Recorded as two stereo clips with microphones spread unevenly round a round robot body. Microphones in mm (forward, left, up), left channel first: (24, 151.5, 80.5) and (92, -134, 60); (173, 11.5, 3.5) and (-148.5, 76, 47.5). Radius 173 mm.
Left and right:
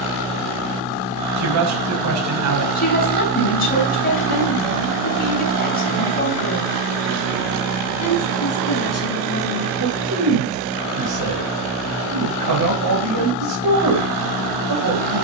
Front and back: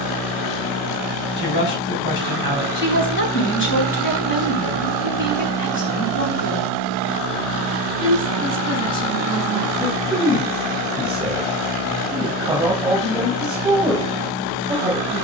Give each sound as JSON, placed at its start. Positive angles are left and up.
{"t": 1.4, "sound": "a man speaking", "azimuth_deg": -45, "distance_m": 4.5}
{"t": 2.8, "sound": "a woman speaking", "azimuth_deg": 45, "distance_m": 5.5}
{"t": 8.0, "sound": "a woman speaking", "azimuth_deg": 65, "distance_m": 5.0}
{"t": 9.8, "sound": "a man speaking", "azimuth_deg": -110, "distance_m": 5.0}